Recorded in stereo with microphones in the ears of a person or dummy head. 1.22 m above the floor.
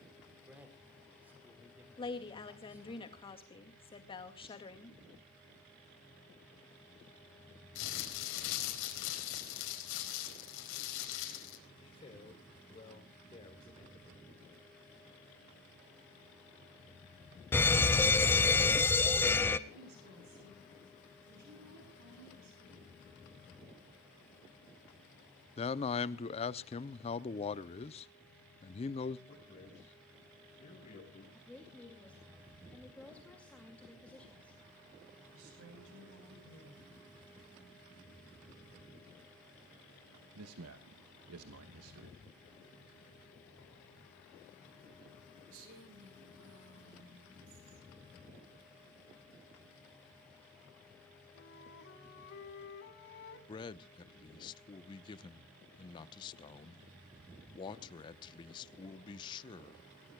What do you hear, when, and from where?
0.5 s a man speaking: 5° right (ahead or behind), 3 m
2.0 s a woman speaking: 30° left (ahead or behind), 2 m
7.8 s crumpling: 80° left, 4.5 m
11.7 s a man speaking: 25° left (ahead or behind), 3 m
17.5 s a fire alarm: 10° left (ahead or behind), 0.8 m
19.7 s a woman speaking: 55° right (ahead or behind), 10 m
25.6 s a man speaking: 30° left (ahead or behind), 0.6 m
29.3 s a man speaking: 40° left (ahead or behind), 6 m
31.3 s a woman speaking: 10° left (ahead or behind), 2 m
35.3 s a woman speaking: 80° right, 6 m
40.4 s a man speaking: 85° right, 1.1 m
45.5 s a woman speaking: 80° right, 5 m
51.3 s a flute: 65° left (ahead or behind), 4 m
53.5 s a man speaking: 25° left (ahead or behind), 0.9 m